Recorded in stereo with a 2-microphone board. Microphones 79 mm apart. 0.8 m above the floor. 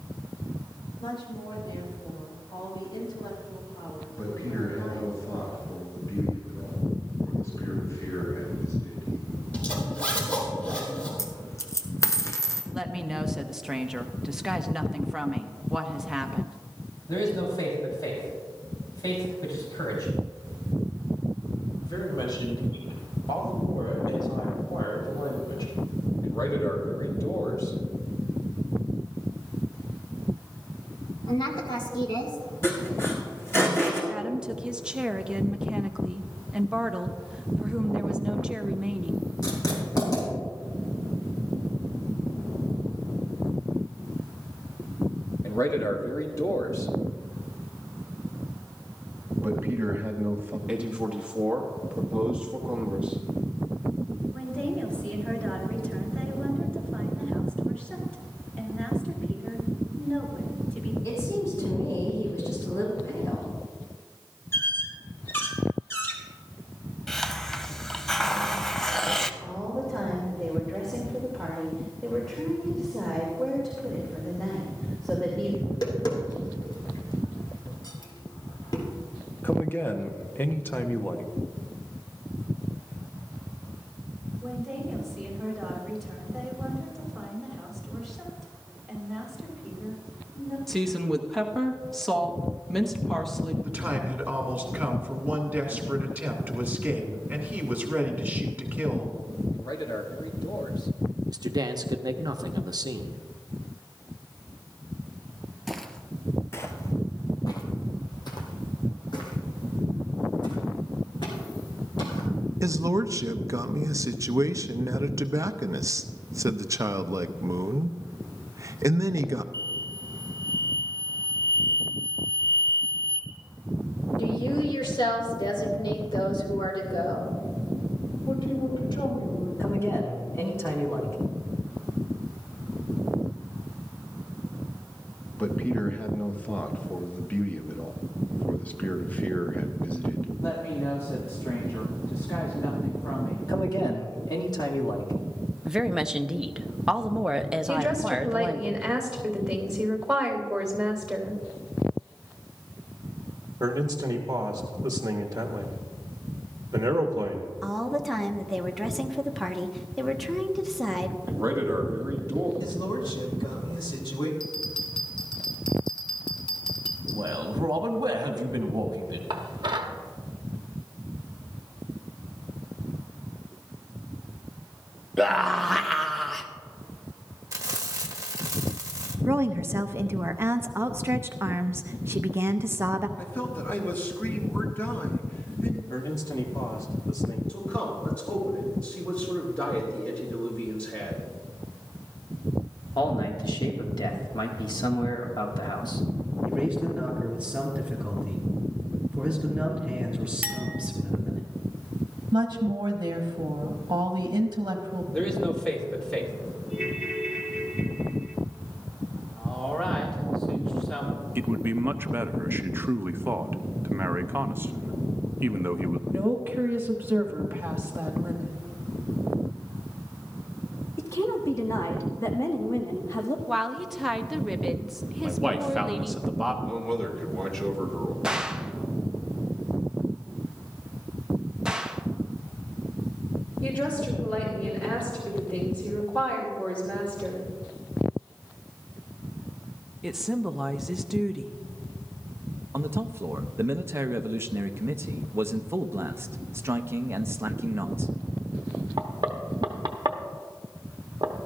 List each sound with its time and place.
1.0 s a woman speaking: 75° left (ahead or behind), 6 m
4.1 s a man speaking: 45° left (ahead or behind), 6 m
9.5 s a zipper: 15° left (ahead or behind), 4 m
11.2 s a dropped coin: 40° left (ahead or behind), 1.1 m
12.7 s a woman speaking: 5° right (ahead or behind), 0.9 m
17.1 s a man speaking: 50° left (ahead or behind), 3.5 m
21.8 s a woman speaking: 65° left (ahead or behind), 5.5 m
26.2 s a man speaking: 45° left (ahead or behind), 3 m
31.3 s a woman speaking: 70° left (ahead or behind), 1.8 m
32.6 s sawing: 30° left (ahead or behind), 4.5 m
34.1 s a woman speaking: 10° right (ahead or behind), 0.7 m
39.4 s writing: 55° left (ahead or behind), 4 m
45.4 s a man speaking: 40° left (ahead or behind), 1.5 m
49.4 s a man speaking: 25° right (ahead or behind), 1.6 m
50.7 s a man speaking: 15° right (ahead or behind), 1.3 m
54.3 s a woman speaking: 15° left (ahead or behind), 4 m
61.0 s a woman speaking: 35° left (ahead or behind), 6 m
64.5 s a squeak: 30° left (ahead or behind), 1.9 m
67.1 s a hiss: 5° left (ahead or behind), 0.7 m
69.4 s a woman speaking: 5° left (ahead or behind), 2.5 m
75.6 s tapping: 65° left (ahead or behind), 2.5 m
79.4 s a man speaking: 25° left (ahead or behind), 0.9 m
84.4 s a woman speaking: centre (ahead or behind), 5 m
90.7 s a woman speaking: 5° left (ahead or behind), 1.2 m
93.6 s a man speaking: 15° right (ahead or behind), 2.5 m
99.5 s a man speaking: 60° left (ahead or behind), 1.4 m
101.3 s a man speaking: 55° right (ahead or behind), 0.9 m
105.7 s footsteps: centre (ahead or behind), 0.8 m; by 112.3 s 75° left (ahead or behind), 4 m
112.6 s a man speaking: 40° right (ahead or behind), 0.5 m
119.5 s an explosion: 45° left (ahead or behind), 1.0 m
124.2 s a woman speaking: 65° left (ahead or behind), 2.5 m
128.2 s a man speaking: 80° left, 4.5 m
129.6 s a man speaking: 35° left (ahead or behind), 3.5 m
135.3 s a man speaking: 20° left (ahead or behind), 0.9 m
140.4 s a woman speaking: 40° left (ahead or behind), 1.8 m
143.5 s a man speaking: 55° left (ahead or behind), 1.8 m
145.7 s a woman speaking: 10° right (ahead or behind), 0.7 m
147.7 s a woman speaking: 10° right (ahead or behind), 3.5 m
153.6 s a man speaking: 45° right (ahead or behind), 1.1 m
157.6 s a woman speaking: centre (ahead or behind), 1.1 m
161.3 s a man speaking: 35° right (ahead or behind), 1.9 m
162.6 s a man speaking: 80° left, 3 m
164.4 s a bell: 5° left (ahead or behind), 1.7 m
167.1 s a man speaking: 55° right (ahead or behind), 1.2 m
169.3 s dishes clattering: 70° right (ahead or behind), 0.9 m
175.2 s a scream: centre (ahead or behind), 0.6 m
177.5 s frying: 45° right (ahead or behind), 1.2 m
179.2 s a woman speaking: 30° right (ahead or behind), 0.5 m
183.2 s a man speaking: 25° left (ahead or behind), 1.7 m
185.9 s a man speaking: 45° left (ahead or behind), 2 m
187.5 s a man speaking: 15° left (ahead or behind), 4 m
192.9 s a man speaking: 65° left (ahead or behind), 1.7 m
196.4 s a man speaking: 10° right (ahead or behind), 3.5 m
200.4 s a clink: 20° right (ahead or behind), 1.9 m
202.3 s a woman speaking: 60° right (ahead or behind), 1.2 m
205.1 s a man speaking: 10° left (ahead or behind), 3 m
206.7 s a ringtone: 10° right (ahead or behind), 1.9 m
209.3 s a man speaking: 10° left (ahead or behind), 1.8 m
211.3 s a man speaking: 30° right (ahead or behind), 0.5 m
216.1 s a woman speaking: 30° right (ahead or behind), 1.6 m
221.0 s a woman speaking: 40° left (ahead or behind), 1.6 m
223.5 s a woman speaking: 5° right (ahead or behind), 0.6 m
225.2 s a man speaking: centre (ahead or behind), 0.8 m
226.6 s a man speaking: 10° left (ahead or behind), 2 m
228.2 s a gunshot: 10° right (ahead or behind), 0.7 m
233.6 s a woman speaking: 20° left (ahead or behind), 2.5 m
240.0 s a woman speaking: 5° right (ahead or behind), 0.5 m
242.7 s a man speaking: 30° right (ahead or behind), 0.6 m
249.0 s knocking: 65° right (ahead or behind), 0.9 m